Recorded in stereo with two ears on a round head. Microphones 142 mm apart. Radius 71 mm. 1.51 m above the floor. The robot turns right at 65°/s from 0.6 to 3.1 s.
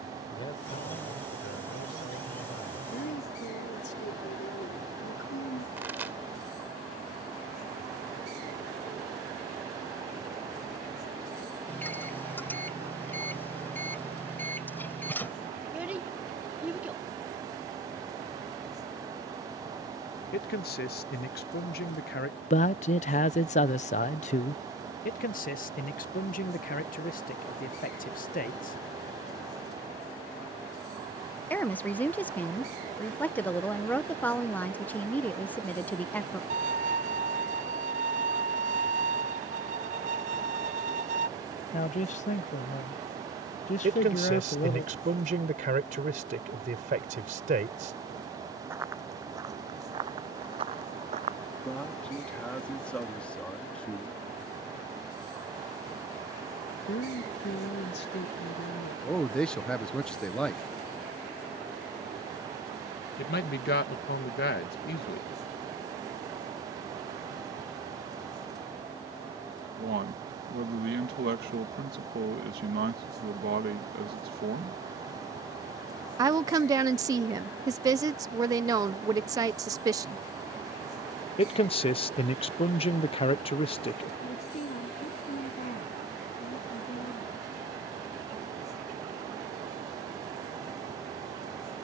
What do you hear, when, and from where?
0.3 s a man speaking: 30° left; by 2.8 s 170° left
2.9 s a woman speaking: 60° left (ahead or behind); by 5.7 s 75° left (ahead or behind)
5.8 s a pop: 10° right (ahead or behind)
11.7 s a microwave: 15° left (ahead or behind)
15.6 s a child speaking: 10° right (ahead or behind)
20.3 s a man speaking: 70° left (ahead or behind)
22.5 s a man speaking: 45° left (ahead or behind)
25.1 s a man speaking: 55° left (ahead or behind)
31.5 s a woman speaking: 10° left (ahead or behind)
36.5 s a violin: 50° right (ahead or behind)
41.7 s a man speaking: 50° left (ahead or behind)
43.8 s a man speaking: 50° right (ahead or behind)
48.7 s running footsteps: 15° right (ahead or behind); by 51.4 s 45° right (ahead or behind)
51.6 s a man speaking: 10° left (ahead or behind)
56.9 s a woman speaking: 80° left
59.0 s a man speaking: 5° left (ahead or behind)
63.2 s a man speaking: 65° left (ahead or behind)
69.8 s a man speaking: 70° right (ahead or behind)
76.2 s a woman speaking: 25° right (ahead or behind)
81.4 s a man speaking: 35° left (ahead or behind)
84.2 s a woman speaking: 45° left (ahead or behind)